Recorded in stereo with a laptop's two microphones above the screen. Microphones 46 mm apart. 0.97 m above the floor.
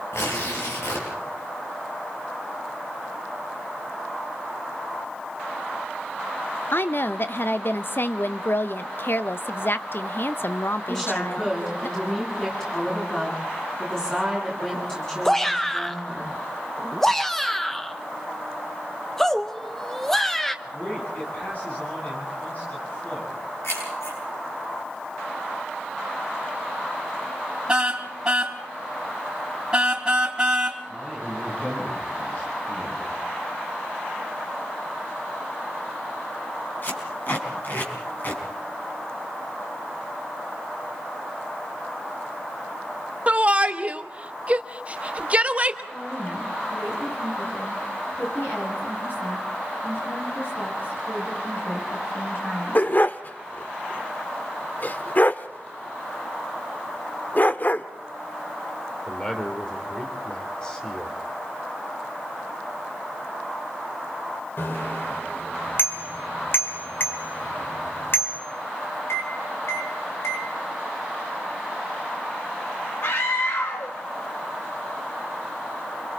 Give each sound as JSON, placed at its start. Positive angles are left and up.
{"t": 0.1, "sound": "tearing paper", "side_deg": 80, "distance_m": 6.5}
{"t": 6.7, "sound": "a woman speaking", "side_deg": 55, "distance_m": 0.6}
{"t": 10.9, "sound": "a woman speaking", "side_deg": 15, "distance_m": 10.0}
{"t": 15.2, "sound": "a shout", "side_deg": 10, "distance_m": 1.0}
{"t": 20.6, "sound": "a man speaking", "side_deg": 35, "distance_m": 10.0}
{"t": 23.6, "sound": "keys jangling", "side_deg": 80, "distance_m": 9.0}
{"t": 27.7, "sound": "a car horn", "side_deg": -20, "distance_m": 3.5}
{"t": 30.9, "sound": "a man speaking", "side_deg": 35, "distance_m": 9.5}
{"t": 36.8, "sound": "tape being pulled", "side_deg": 50, "distance_m": 4.5}
{"t": 43.3, "sound": "a shout", "side_deg": -30, "distance_m": 0.7}
{"t": 45.9, "sound": "a woman speaking", "side_deg": 50, "distance_m": 7.5}
{"t": 52.8, "sound": "a dog barking", "side_deg": 40, "distance_m": 0.8}
{"t": 59.1, "sound": "a man speaking", "side_deg": 15, "distance_m": 2.5}
{"t": 64.6, "sound": "a bicycle bell", "side_deg": 55, "distance_m": 2.5}
{"t": 69.1, "sound": "a microwave", "side_deg": 80, "distance_m": 3.0}
{"t": 73.0, "sound": "a scream", "side_deg": 60, "distance_m": 1.0}